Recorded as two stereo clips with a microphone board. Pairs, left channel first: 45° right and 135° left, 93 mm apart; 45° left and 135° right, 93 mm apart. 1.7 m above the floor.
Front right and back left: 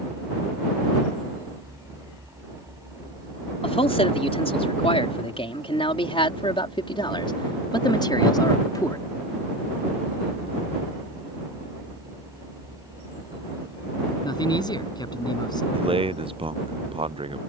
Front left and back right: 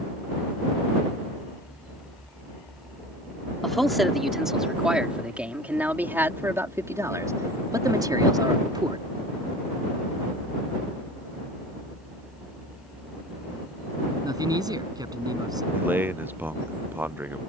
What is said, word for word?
A full set of the utensils required for the game can now be had for about fifty dollars, but the materials are poor. Nothing easier, Captain Nemo said. Lay in his bunk, pondering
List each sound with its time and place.
3.6 s a man speaking: 45° right; by 9.0 s 95° right
14.2 s a man speaking: 85° right
15.7 s a man speaking: 155° left